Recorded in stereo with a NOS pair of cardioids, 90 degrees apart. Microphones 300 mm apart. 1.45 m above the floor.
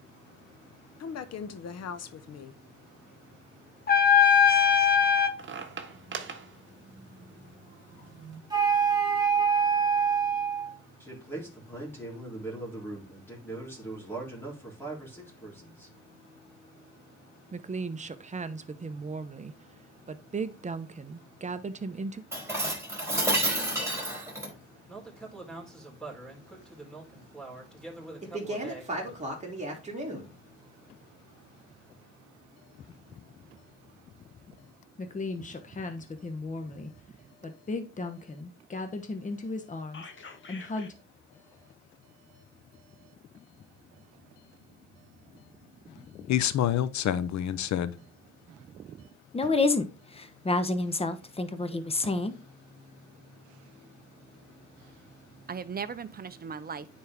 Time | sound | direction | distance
1.0 | a woman speaking | 55° left | 1.2 m
3.9 | a trumpet | 30° left | 1.3 m
5.4 | a squeak | 40° right | 1.5 m
8.5 | a flute | 15° right | 3.5 m
11.0 | a man speaking | 5° left | 3.5 m
17.5 | a woman speaking | 25° right | 0.7 m
22.3 | dishes clattering | 10° right | 4 m
24.9 | a man speaking | straight ahead | 4 m
28.2 | a man speaking | 25° right | 3 m
35.0 | a woman speaking | 25° left | 1.1 m
39.9 | whispering | 40° left | 2 m
46.3 | a man speaking | 70° left | 0.8 m
49.3 | a woman speaking | 20° left | 1.1 m
55.5 | a woman speaking | 30° right | 0.7 m